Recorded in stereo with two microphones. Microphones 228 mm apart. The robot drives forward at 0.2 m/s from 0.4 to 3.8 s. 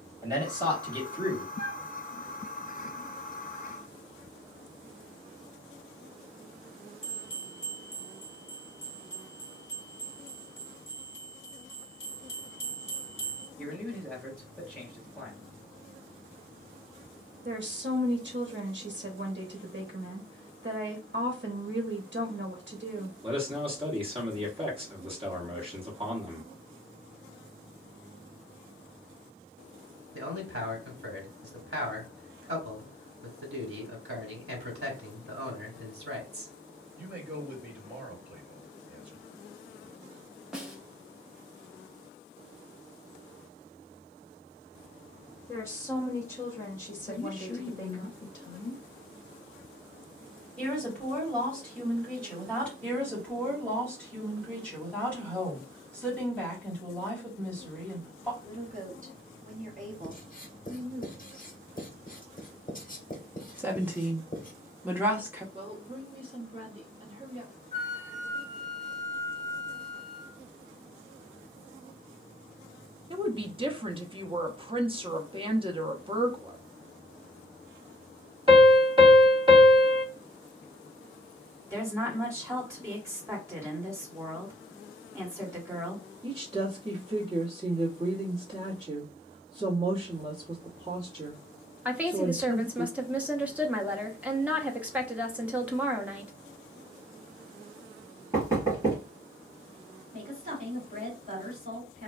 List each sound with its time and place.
0.2 s a man speaking: 15° right (ahead or behind), 1.3 m; by 1.5 s 20° right (ahead or behind), 1.1 m
1.6 s a flute: 50° right (ahead or behind), 0.9 m
7.0 s a bell: 25° left (ahead or behind), 1.3 m
13.6 s a man speaking: centre (ahead or behind), 1.2 m
17.4 s a woman speaking: 55° right (ahead or behind), 0.9 m
23.2 s a man speaking: 25° right (ahead or behind), 1.3 m
30.1 s a man speaking: 65° right (ahead or behind), 1.2 m
37.0 s a man speaking: 5° right (ahead or behind), 1.7 m
40.5 s a snare drum: 5° right (ahead or behind), 0.6 m
45.5 s a woman speaking: 10° left (ahead or behind), 0.9 m
47.1 s a woman speaking: 45° left (ahead or behind), 0.8 m
50.6 s a woman speaking: 5° left (ahead or behind), 1.4 m
52.8 s a woman speaking: 5° left (ahead or behind), 1.6 m
58.4 s a woman speaking: 35° right (ahead or behind), 1.0 m
60.0 s writing: 40° left (ahead or behind), 0.6 m
63.6 s a woman speaking: 10° right (ahead or behind), 0.6 m
65.5 s a woman speaking: 25° right (ahead or behind), 1.2 m
67.7 s a flute: 35° right (ahead or behind), 1.3 m
73.1 s a woman speaking: 25° right (ahead or behind), 0.6 m
78.5 s a piano: 25° right (ahead or behind), 1.4 m
81.7 s a woman speaking: 10° right (ahead or behind), 1.8 m
86.2 s a woman speaking: 15° right (ahead or behind), 1.3 m
91.8 s a woman speaking: 5° right (ahead or behind), 0.5 m
98.3 s knocking: 15° right (ahead or behind), 1.2 m
100.1 s a woman speaking: 30° right (ahead or behind), 1.7 m